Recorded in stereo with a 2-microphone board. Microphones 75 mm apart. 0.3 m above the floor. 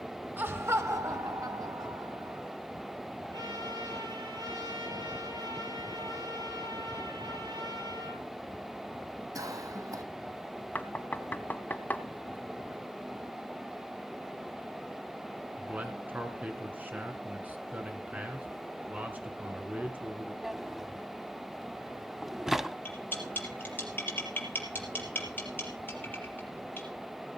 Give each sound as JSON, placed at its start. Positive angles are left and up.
{"t": 0.4, "sound": "laughter", "side_deg": -25, "distance_m": 1.5}
{"t": 3.3, "sound": "a trumpet", "side_deg": -80, "distance_m": 7.5}
{"t": 9.3, "sound": "a cough", "side_deg": -50, "distance_m": 1.4}
{"t": 10.8, "sound": "knocking", "side_deg": 25, "distance_m": 1.2}
{"t": 15.6, "sound": "a man speaking", "side_deg": -20, "distance_m": 3.5}
{"t": 20.4, "sound": "a drawer", "side_deg": -5, "distance_m": 0.6}
{"t": 22.9, "sound": "cutlery clinking", "side_deg": 25, "distance_m": 4.5}